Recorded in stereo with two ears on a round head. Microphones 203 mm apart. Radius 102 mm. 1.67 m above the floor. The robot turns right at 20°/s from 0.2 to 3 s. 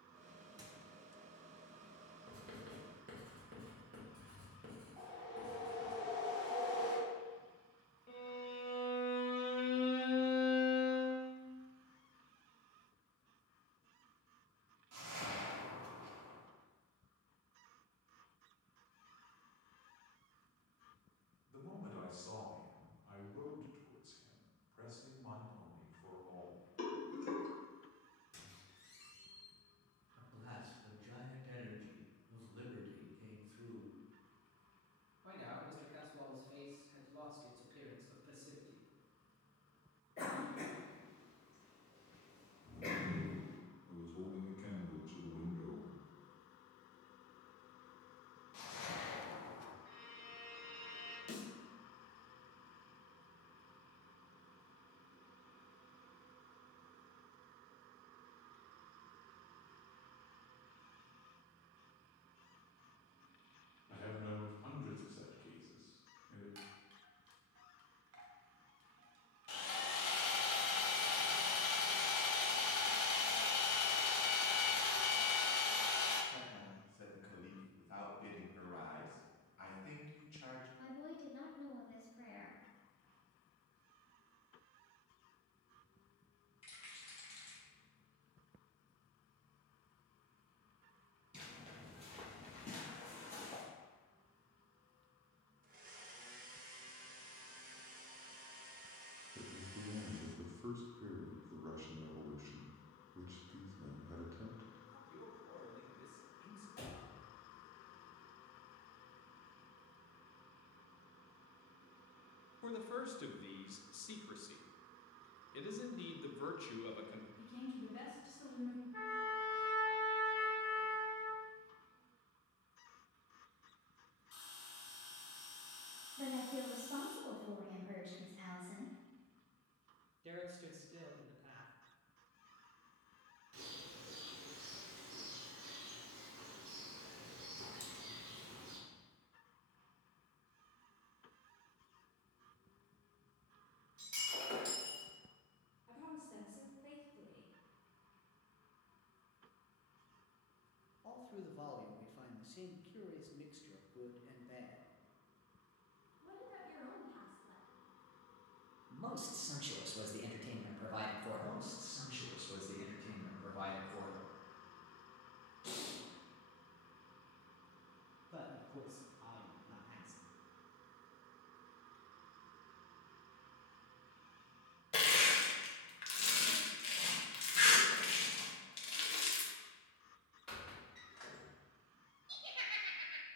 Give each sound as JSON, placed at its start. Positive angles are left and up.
{"t": 0.6, "sound": "a squeak", "side_deg": -15, "distance_m": 0.5}
{"t": 2.3, "sound": "writing", "side_deg": -35, "distance_m": 1.1}
{"t": 5.0, "sound": "a whoosh", "side_deg": -20, "distance_m": 1.6}
{"t": 8.1, "sound": "a violin", "side_deg": 50, "distance_m": 1.1}
{"t": 14.9, "sound": "a whoosh", "side_deg": -70, "distance_m": 0.7}
{"t": 21.5, "sound": "a man speaking", "side_deg": 55, "distance_m": 1.8}
{"t": 26.8, "sound": "a rattle", "side_deg": 35, "distance_m": 0.9}
{"t": 28.3, "sound": "a squeak", "side_deg": 15, "distance_m": 1.7}
{"t": 30.2, "sound": "a man speaking", "side_deg": -55, "distance_m": 1.1}
{"t": 35.2, "sound": "a man speaking", "side_deg": -55, "distance_m": 0.9}
{"t": 40.2, "sound": "a cough", "side_deg": 30, "distance_m": 1.7}
{"t": 43.9, "sound": "a man speaking", "side_deg": 50, "distance_m": 1.4}
{"t": 48.5, "sound": "a whoosh", "side_deg": 80, "distance_m": 0.5}
{"t": 49.9, "sound": "a violin", "side_deg": -25, "distance_m": 1.6}
{"t": 51.3, "sound": "a snare drum", "side_deg": 75, "distance_m": 1.5}
{"t": 63.9, "sound": "a man speaking", "side_deg": 30, "distance_m": 1.6}
{"t": 66.5, "sound": "a chime", "side_deg": -75, "distance_m": 0.7}
{"t": 69.5, "sound": "sawing", "side_deg": 70, "distance_m": 0.8}
{"t": 76.3, "sound": "a man speaking", "side_deg": 85, "distance_m": 1.4}
{"t": 80.8, "sound": "a woman speaking", "side_deg": 40, "distance_m": 1.2}
{"t": 86.6, "sound": "a rattle", "side_deg": 25, "distance_m": 1.6}
{"t": 91.3, "sound": "footsteps", "side_deg": -5, "distance_m": 1.9}
{"t": 95.6, "sound": "a blender", "side_deg": -40, "distance_m": 0.6}
{"t": 99.3, "sound": "a man speaking", "side_deg": -15, "distance_m": 0.6}
{"t": 104.9, "sound": "a man speaking", "side_deg": 45, "distance_m": 1.6}
{"t": 106.8, "sound": "a door slam", "side_deg": 45, "distance_m": 1.3}
{"t": 112.6, "sound": "a man speaking", "side_deg": 55, "distance_m": 0.5}
{"t": 117.4, "sound": "a woman speaking", "side_deg": 45, "distance_m": 1.4}
{"t": 118.9, "sound": "a trumpet", "side_deg": -5, "distance_m": 1.6}
{"t": 124.3, "sound": "a bell", "side_deg": 50, "distance_m": 1.1}
{"t": 126.2, "sound": "a woman speaking", "side_deg": -25, "distance_m": 0.9}
{"t": 130.2, "sound": "a man speaking", "side_deg": -30, "distance_m": 0.6}
{"t": 133.5, "sound": "a bird", "side_deg": -60, "distance_m": 0.7}
{"t": 137.8, "sound": "chewing", "side_deg": 10, "distance_m": 0.7}
{"t": 144.0, "sound": "breaking glass", "side_deg": -40, "distance_m": 1.5}
{"t": 145.9, "sound": "a woman speaking", "side_deg": 10, "distance_m": 1.1}
{"t": 151.0, "sound": "a man speaking", "side_deg": 30, "distance_m": 0.5}
{"t": 156.2, "sound": "a woman speaking", "side_deg": -70, "distance_m": 1.4}
{"t": 158.9, "sound": "a man speaking", "side_deg": -25, "distance_m": 0.6}
{"t": 161.3, "sound": "a man speaking", "side_deg": 30, "distance_m": 1.8}
{"t": 165.6, "sound": "breathing", "side_deg": 50, "distance_m": 0.8}
{"t": 168.3, "sound": "a man speaking", "side_deg": -15, "distance_m": 1.0}
{"t": 174.9, "sound": "crushing", "side_deg": 25, "distance_m": 0.7}
{"t": 180.5, "sound": "a squeak", "side_deg": 5, "distance_m": 1.3}
{"t": 182.3, "sound": "laughter", "side_deg": -20, "distance_m": 0.6}